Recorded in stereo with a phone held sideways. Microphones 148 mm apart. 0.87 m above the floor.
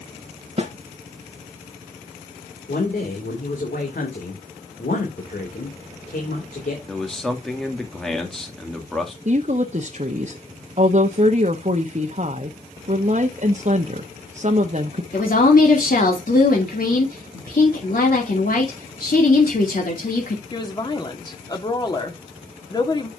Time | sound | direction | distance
0.6 | a snare drum | 40° right (ahead or behind) | 1.9 m
2.7 | a man speaking | 80° left | 2.5 m
6.9 | a man speaking | centre (ahead or behind) | 2 m
9.2 | a woman speaking | 50° right (ahead or behind) | 0.9 m
15.1 | a woman speaking | 70° left (ahead or behind) | 2.5 m
20.5 | a woman speaking | 30° left (ahead or behind) | 1.5 m